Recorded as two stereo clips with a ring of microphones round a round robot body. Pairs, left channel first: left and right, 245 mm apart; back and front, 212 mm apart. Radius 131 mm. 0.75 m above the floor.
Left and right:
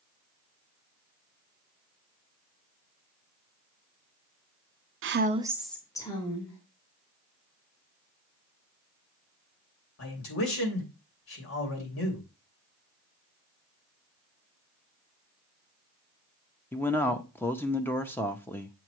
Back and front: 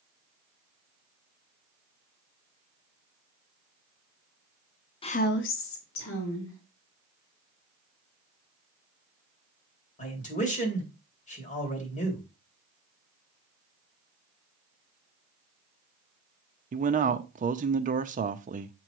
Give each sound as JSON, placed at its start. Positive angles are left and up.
{"t": 5.0, "sound": "a woman speaking", "azimuth_deg": -115, "distance_m": 0.8}
{"t": 10.0, "sound": "a man speaking", "azimuth_deg": 125, "distance_m": 3.0}
{"t": 16.7, "sound": "a man speaking", "azimuth_deg": 15, "distance_m": 0.6}